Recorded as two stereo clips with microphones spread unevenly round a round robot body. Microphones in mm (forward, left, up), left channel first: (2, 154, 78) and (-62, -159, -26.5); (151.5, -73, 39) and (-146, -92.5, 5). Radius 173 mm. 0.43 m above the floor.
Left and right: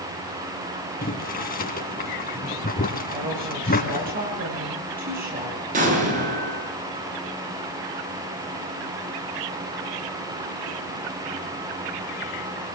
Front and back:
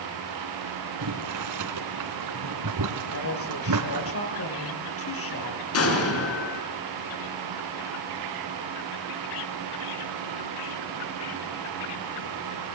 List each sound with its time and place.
1.0 s boiling: 145° left, 2.5 m
3.1 s a woman speaking: 40° right, 9 m
5.7 s an explosion: 35° right, 5 m